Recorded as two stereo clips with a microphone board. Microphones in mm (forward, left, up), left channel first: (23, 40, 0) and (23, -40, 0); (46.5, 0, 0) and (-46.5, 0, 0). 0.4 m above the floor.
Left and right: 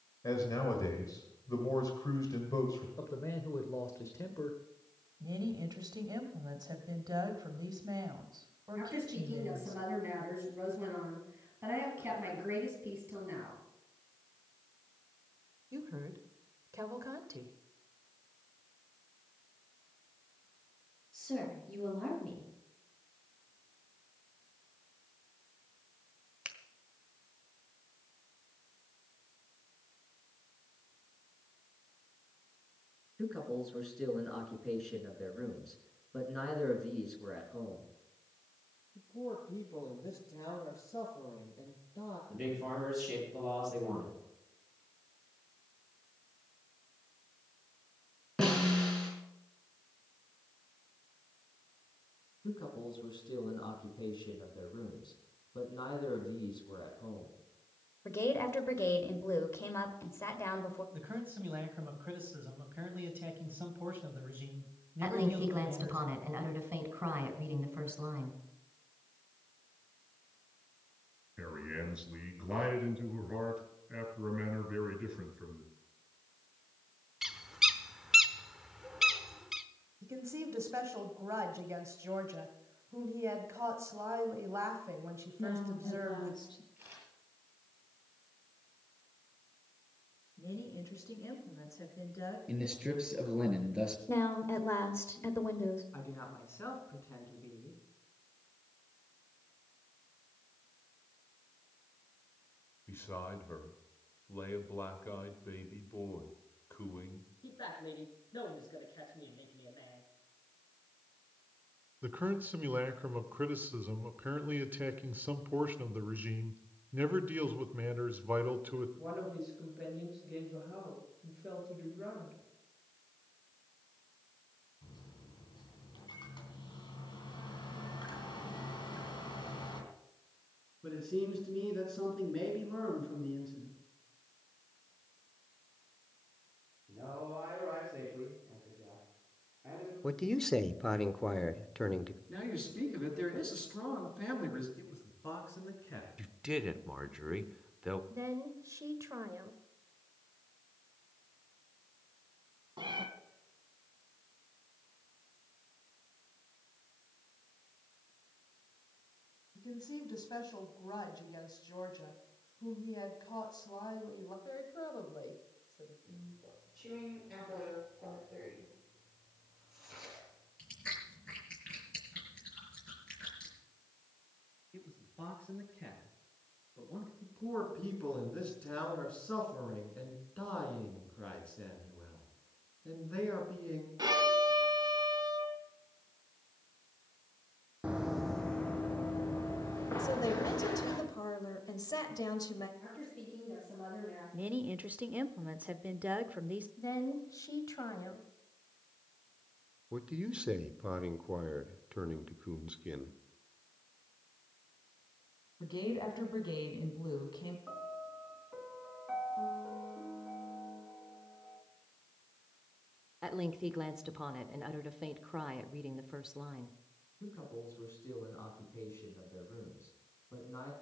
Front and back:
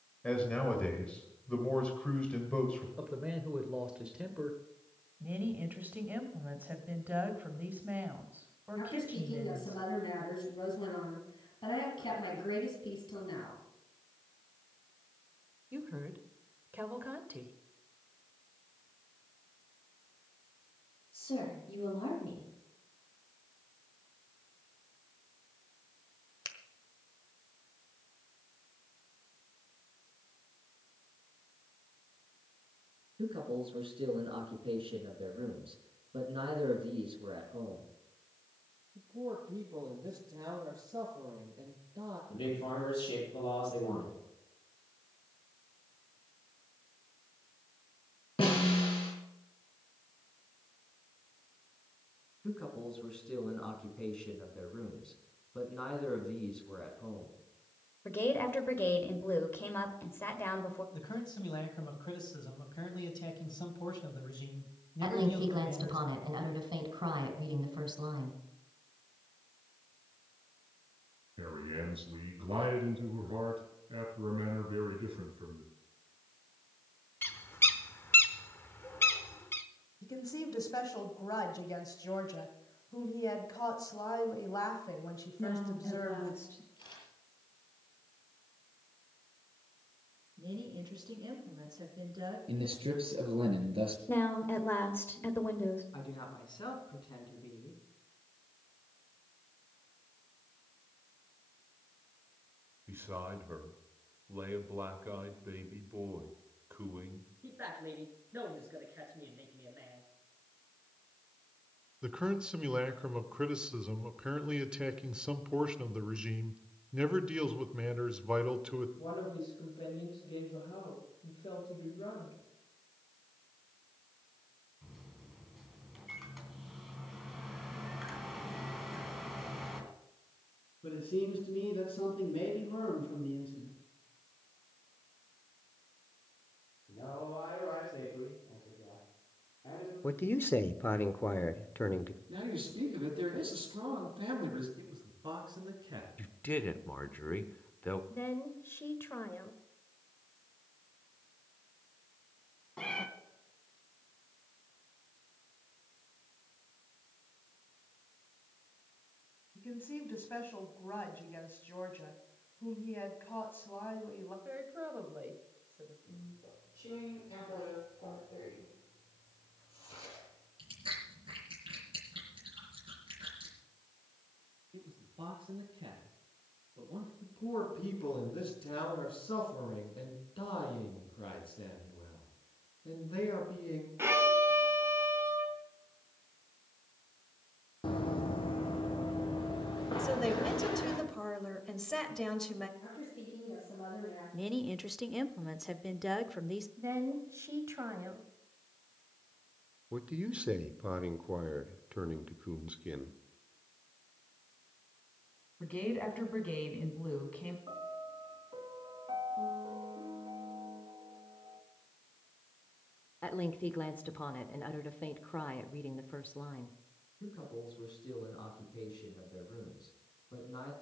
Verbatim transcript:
As nowadays, the Moors cruised in boats from of the man who had lost his temper. Many interesting implements have been dug from these mounds, or After kitchen speaking bins. of some other matters, Rose went on, but I have kept my greatest peace till now. You heard Cavalcanti. Sir, you alarm me. Two couples were still in occupation of their rooms, but neither of these were at home. The poor people in this town are suffering and dying. The big farmers shaped the laws they wanted. Two couples were still in occupation of their rooms, but neither of these were at home. Brigade after brigade in blue came up and sat down before the current simulacrum of criticism, apparently attacking some portion of the regime. At length he glanced upon it and uttered a faint cry at reading the first line. Mary Annesley glided into her heart after a manner very different from the... He conceived a special grudge against Georgia, whom he had caught slyly laughing when she first now, observed with... Many interesting implements have been dug in the strips of linen thus now, at last, at the windows. I do not myself pretend to be. Beside her lay a black-eyed baby boy, cooing. Keep back, lady. No one is going to catch me and make me a man. The current simulacrum of criticism, apparently attacking some portion of the regime, never deals with matters vital to it. One of his companions gave a howl and fell to the ground. But it seems to me that something may be learned from the incident. No, I arrived safely, answered Jack. And what do you say? Pod inquired, turning to... Now you speak of it, there is a strong family risk. It was the fox and the cat. You didn't, Marjorie, though... Then she triumphed. He conceived a special grudge against Georgia, whom he had caught slyly... Very probably, said the king. Chewing apple point thirty. It was the fox and the cat. But one the poor people in this town are suffering and dying, cried Samuel. And they are being... So they went into the parlor and sat down to make... After speaking of some other matter... Many interesting implements have been dug from these... Then she triumphed. What do you say? Pod inquired, turning to Coonskin. Brigade after brigade in blue came... At length he glanced upon it and uttered a faint cry at reading the first line. Two couples were still in occupation of their rooms, but neither...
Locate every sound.
0.2 s a man speaking: 75° left, 2.0 m
3.0 s a man speaking: 105° left, 1.3 m
5.2 s a woman speaking: 115° right, 2.5 m
8.8 s a woman speaking: 30° right, 7.5 m
15.7 s a woman speaking: 120° right, 1.5 m
21.1 s a woman speaking: 5° left, 6.5 m
26.4 s a finger snap: 20° right, 1.4 m
33.2 s a man speaking: 175° left, 4.5 m
39.0 s a man speaking: 130° left, 7 m
42.3 s a man speaking: 5° right, 9.5 m
48.4 s a snare drum: 5° left, 6 m
52.4 s a man speaking: 80° left, 3.5 m
58.0 s a woman speaking: 55° left, 1.8 m
60.9 s a man speaking: 30° right, 3 m
65.0 s a woman speaking: 150° right, 3 m
71.4 s a man speaking: 170° right, 5.5 m
77.2 s a bird: 15° right, 0.8 m
80.0 s a woman speaking: 40° right, 2.0 m
85.4 s a woman speaking: 60° left, 4.5 m
86.8 s a camera shutter: 25° right, 7 m
90.4 s a woman speaking: 140° left, 4.5 m
92.5 s a man speaking: 170° right, 6 m
94.1 s a woman speaking: 55° left, 1.8 m
95.9 s a man speaking: 30° left, 3.5 m
102.9 s a man speaking: 130° left, 1.7 m
107.4 s a man speaking: 115° left, 4.5 m
112.0 s a man speaking: 115° right, 1.0 m
119.0 s a woman speaking: 10° right, 8 m
124.8 s a microwave: 90° left, 3 m
130.8 s a man speaking: 5° left, 4.5 m
136.9 s a man speaking: 20° right, 7 m
140.0 s a man speaking: 15° left, 0.8 m
142.3 s a man speaking: 170° left, 6.5 m
144.8 s a man speaking: 145° left, 4.5 m
146.2 s a man speaking: 25° right, 0.8 m
148.1 s a woman speaking: 55° right, 1.3 m
152.8 s a cat meowing: 80° right, 1.5 m
159.6 s a woman speaking: 65° left, 2.5 m
164.4 s a woman speaking: 115° left, 1.9 m
166.1 s chewing: 5° right, 5 m
170.6 s chewing: 165° left, 5.5 m
174.7 s a man speaking: 165° left, 5.5 m
177.2 s a man speaking: 15° left, 4.5 m
184.0 s a violin: 120° right, 2 m
187.8 s running footsteps: 20° right, 1.1 m; by 191.0 s 40° left, 3.5 m
190.0 s a woman speaking: 85° left, 1.8 m
192.8 s a woman speaking: 10° left, 9.5 m
194.3 s a woman speaking: 95° right, 0.7 m
196.8 s a woman speaking: 125° left, 1.8 m
199.9 s a man speaking: 135° right, 0.8 m
205.6 s a woman speaking: 75° left, 3.5 m
207.7 s a piano: 175° right, 1.8 m
213.2 s a woman speaking: 25° right, 0.8 m
217.2 s a man speaking: 35° left, 4.5 m